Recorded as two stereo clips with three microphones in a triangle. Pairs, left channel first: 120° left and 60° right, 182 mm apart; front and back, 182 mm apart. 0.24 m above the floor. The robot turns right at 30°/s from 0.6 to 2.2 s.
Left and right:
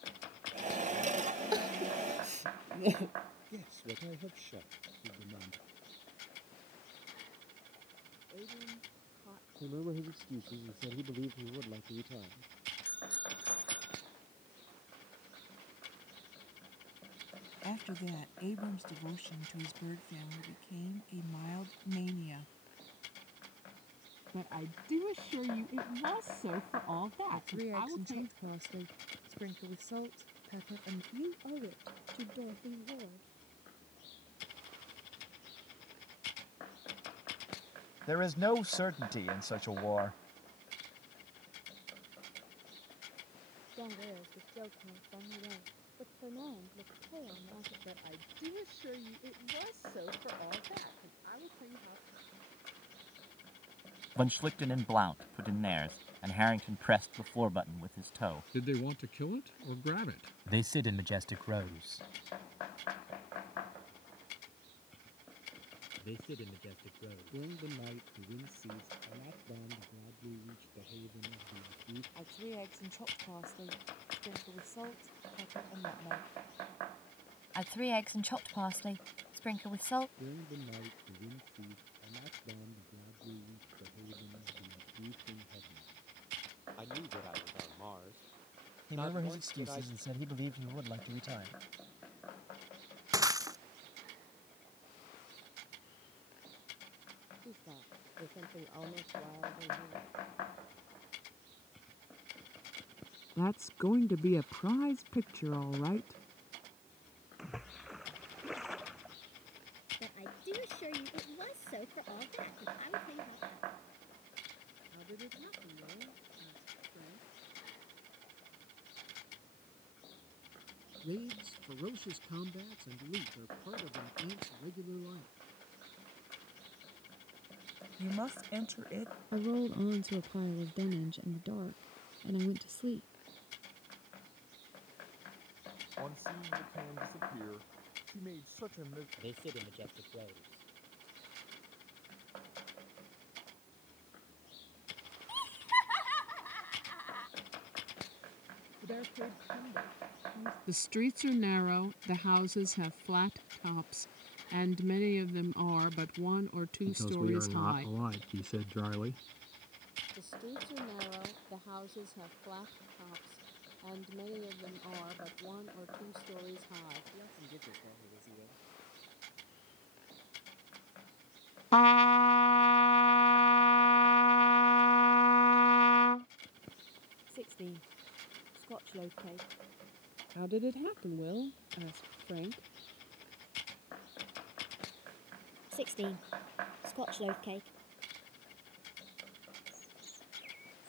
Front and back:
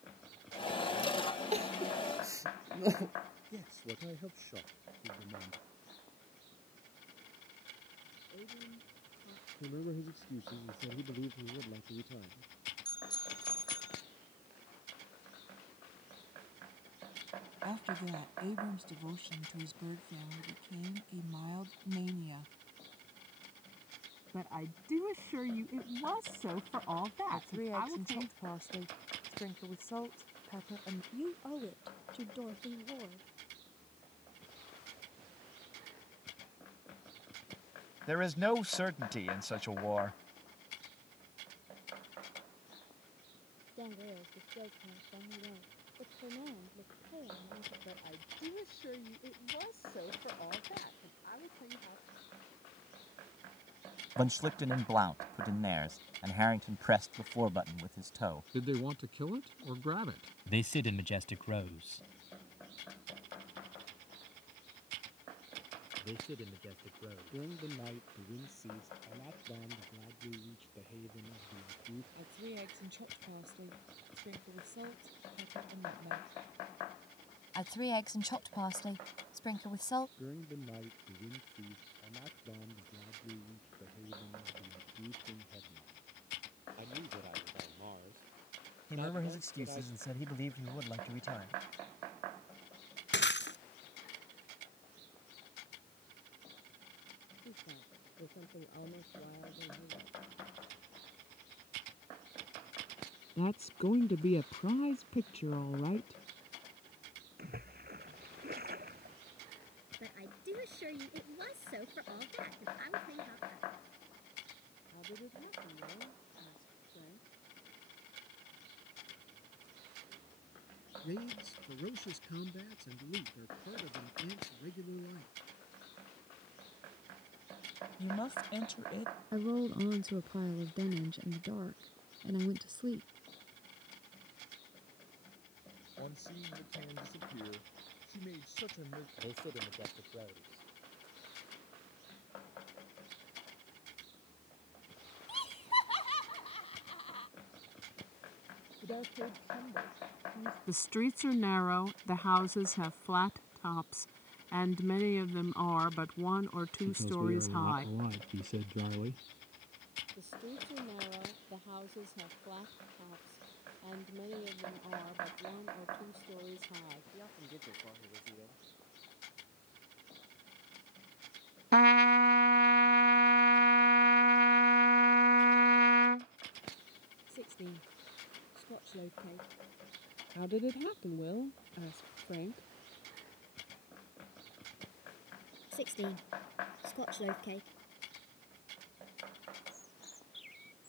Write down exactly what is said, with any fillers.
Yes, what I have shot, he demanded. Adrian, to murmur his excuses and said he believed he would like to return. After that, Abram's devotion to his bird family became a mild mania. But I do assure you it was so for all that. The three eggs and chopped parsley, sprinkle with salt, pepper, and you owe it to Dorothy Ward. There is no certainty in such a war. Young girls with joke hands on the way, but Fernand looked pale and out. But I do assure you it was so for all that, and I will tell you how. Von Schlichten and Blount put in theirs, and Harrington pressed the floor button with his toe. Did they want to kill it or grab it? They sit in majestic rows. They sit in majestic rows. During the night, the wind ceased, and that band gladly reached the haven of the food. Add three eggs and chopped parsley, sprinkle with salt, pepper, and nutmeg. Add three eggs and chopped parsley, sprinkle with salt. During the night, the wind ceased, and that band gladly reached the haven of the feasting heaven. I knew that I was on Mars. He murmured his excuses and said he believed he would like to retire. Who's that? There's something almost wild in here. That's going to be a prize picture, all right. But I do assure you it was so for all that, and I will tell you how that. How did it happen, Noah? Asked Frank. Raids, ferocious combats, and loot are part of an ant's regular life. You must enter it. I rolled onto a pile of dunnage in the dark, and I went to sleep. On seeing the can disappear, she made such a note. They sit in majestic rows. The streets are narrow, the houses have flat tops, and many of them are but one or two because stories we are high. Not alike, he said dryly. The streets are narrow, the houses have flat tops, and many of them are but one or two stories high. He often did this while he was eating. Sixteen. Scotch loaf cake. How did it happen, Will? Asked Frank. Sixteen. Scotch loaf cake.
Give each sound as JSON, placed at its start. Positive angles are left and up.
{"t": 1.5, "sound": "crying", "azimuth_deg": -130}
{"t": 3.5, "sound": "a man speaking", "azimuth_deg": -105}
{"t": 8.3, "sound": "a woman speaking", "azimuth_deg": 15}
{"t": 9.6, "sound": "a man speaking", "azimuth_deg": 5}
{"t": 12.8, "sound": "a bicycle bell", "azimuth_deg": -70}
{"t": 17.6, "sound": "a woman speaking", "azimuth_deg": 135}
{"t": 24.3, "sound": "a woman speaking", "azimuth_deg": -105}
{"t": 27.3, "sound": "a woman speaking", "azimuth_deg": -80}
{"t": 31.1, "sound": "a woman speaking", "azimuth_deg": -90}
{"t": 38.1, "sound": "a man speaking", "azimuth_deg": 95}
{"t": 43.8, "sound": "a woman speaking", "azimuth_deg": -130}
{"t": 47.9, "sound": "a woman speaking", "azimuth_deg": -35}
{"t": 54.2, "sound": "a man speaking", "azimuth_deg": -130}
{"t": 58.5, "sound": "a man speaking", "azimuth_deg": 125}
{"t": 60.5, "sound": "a man speaking", "azimuth_deg": -5}
{"t": 66.0, "sound": "a man speaking", "azimuth_deg": 105}
{"t": 67.3, "sound": "a man speaking", "azimuth_deg": -90}
{"t": 72.2, "sound": "a woman speaking", "azimuth_deg": -165}
{"t": 77.5, "sound": "a woman speaking", "azimuth_deg": 45}
{"t": 80.2, "sound": "a man speaking", "azimuth_deg": -90}
{"t": 86.8, "sound": "a man speaking", "azimuth_deg": -140}
{"t": 88.9, "sound": "a man speaking", "azimuth_deg": -50}
{"t": 93.1, "sound": "breaking glass", "azimuth_deg": 10}
{"t": 97.5, "sound": "a woman speaking", "azimuth_deg": 10}
{"t": 103.4, "sound": "a woman speaking", "azimuth_deg": 45}
{"t": 107.4, "sound": "a splash", "azimuth_deg": -150}
{"t": 110.0, "sound": "a woman speaking", "azimuth_deg": 170}
{"t": 114.9, "sound": "a woman speaking", "azimuth_deg": -40}
{"t": 121.0, "sound": "a man speaking", "azimuth_deg": 0}
{"t": 128.0, "sound": "a woman speaking", "azimuth_deg": -5}
{"t": 129.3, "sound": "a woman speaking", "azimuth_deg": -115}
{"t": 136.0, "sound": "a man speaking", "azimuth_deg": 20}
{"t": 139.2, "sound": "a man speaking", "azimuth_deg": -110}
{"t": 145.3, "sound": "laughter", "azimuth_deg": 45}
{"t": 148.8, "sound": "a woman speaking", "azimuth_deg": -60}
{"t": 150.7, "sound": "a woman speaking", "azimuth_deg": -75}
{"t": 156.9, "sound": "a man speaking", "azimuth_deg": -145}
{"t": 160.2, "sound": "a woman speaking", "azimuth_deg": -125}
{"t": 167.1, "sound": "a man speaking", "azimuth_deg": -80}
{"t": 171.7, "sound": "a trumpet", "azimuth_deg": 170}
{"t": 177.3, "sound": "a woman speaking", "azimuth_deg": 20}
{"t": 180.3, "sound": "a woman speaking", "azimuth_deg": -30}
{"t": 185.7, "sound": "a woman speaking", "azimuth_deg": -5}
{"t": 189.7, "sound": "a bird", "azimuth_deg": -90}